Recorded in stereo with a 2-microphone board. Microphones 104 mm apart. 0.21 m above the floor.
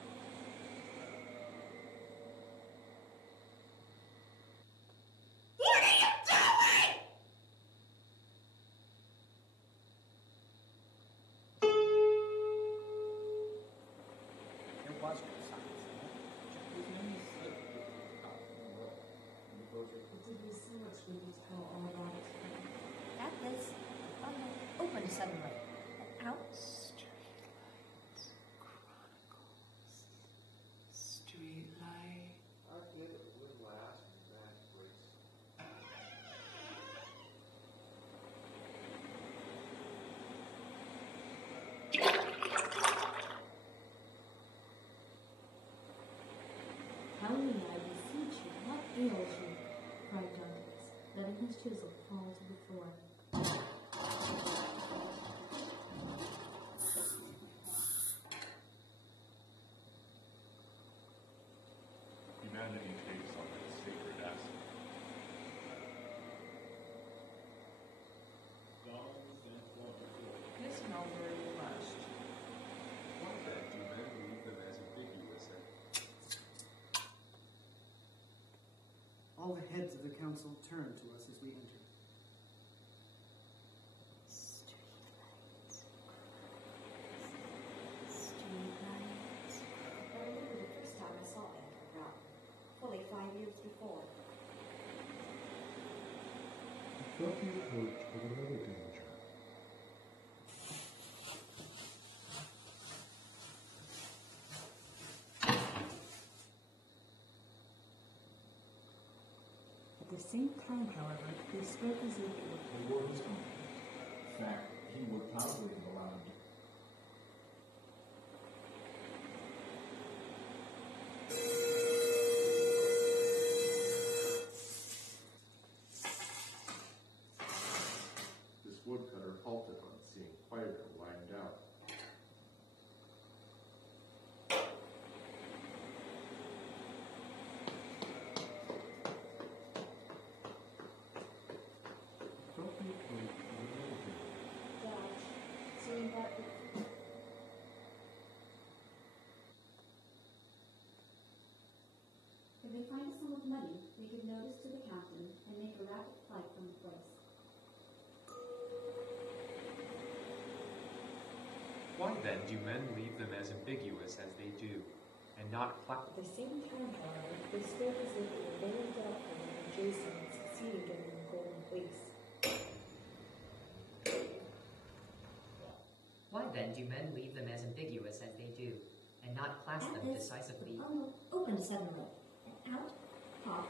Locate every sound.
5.6 s a shout: 10° left (ahead or behind), 2.5 m; by 7.0 s 50° left (ahead or behind), 2.5 m
11.6 s a piano: 5° left (ahead or behind), 0.9 m
14.8 s a man speaking: 15° right (ahead or behind), 1.0 m
16.7 s a man speaking: 50° left (ahead or behind), 2.5 m
20.1 s a woman speaking: 30° left (ahead or behind), 3.5 m
23.2 s a woman speaking: 10° right (ahead or behind), 1.0 m
26.5 s whispering: 5° left (ahead or behind), 1.6 m
32.6 s a man speaking: 75° left (ahead or behind), 4.5 m
35.6 s a squeak: 20° right (ahead or behind), 1.4 m
41.9 s a splash: 5° left (ahead or behind), 0.8 m
47.2 s a woman speaking: 45° left (ahead or behind), 2.5 m
53.3 s crushing: 45° right (ahead or behind), 0.5 m
56.7 s a scream: 40° left (ahead or behind), 3.5 m
58.2 s cutlery clinking: 50° left (ahead or behind), 2 m
62.4 s a man speaking: 20° left (ahead or behind), 1.0 m
68.8 s a man speaking: 70° left (ahead or behind), 4.5 m
70.6 s a woman speaking: 10° right (ahead or behind), 1.6 m
73.2 s a man speaking: 40° left (ahead or behind), 2.5 m
75.7 s a splash: 40° left (ahead or behind), 0.8 m
79.4 s a man speaking: 25° left (ahead or behind), 1.7 m
84.3 s whispering: 25° left (ahead or behind), 1.2 m
90.1 s a woman speaking: 15° left (ahead or behind), 4.5 m
97.0 s a man speaking: 5° right (ahead or behind), 3 m
100.5 s footsteps: 80° left, 0.9 m; by 106.4 s 35° left (ahead or behind), 7 m
105.4 s a door slam: 15° left (ahead or behind), 0.9 m
110.0 s a woman speaking: 20° right (ahead or behind), 1.5 m
112.7 s a man speaking: 75° left (ahead or behind), 3.5 m
115.4 s scissors: 20° left (ahead or behind), 4.5 m
121.3 s an alarm: 20° left (ahead or behind), 3 m
124.5 s a dropped coin: 25° left (ahead or behind), 3.5 m
128.6 s a man speaking: 20° left (ahead or behind), 1.9 m
131.8 s cutlery clinking: 75° left (ahead or behind), 3 m
134.5 s a clap: 5° left (ahead or behind), 4 m
137.7 s running footsteps: 65° left (ahead or behind), 1.3 m; by 142.3 s 25° left (ahead or behind), 6 m
142.4 s a man speaking: 20° left (ahead or behind), 1.3 m
144.8 s a woman speaking: 35° left (ahead or behind), 5.5 m
146.8 s a snare drum: 45° left (ahead or behind), 2 m
152.6 s a woman speaking: 30° left (ahead or behind), 3 m
158.3 s a clink: 20° left (ahead or behind), 1.7 m
162.0 s a man speaking: 5° left (ahead or behind), 1.2 m
166.1 s a woman speaking: 75° left (ahead or behind), 4.5 m
172.4 s hammering: 5° left (ahead or behind), 2 m
176.3 s a man speaking: centre (ahead or behind), 3 m
179.8 s a woman speaking: 60° left (ahead or behind), 2.5 m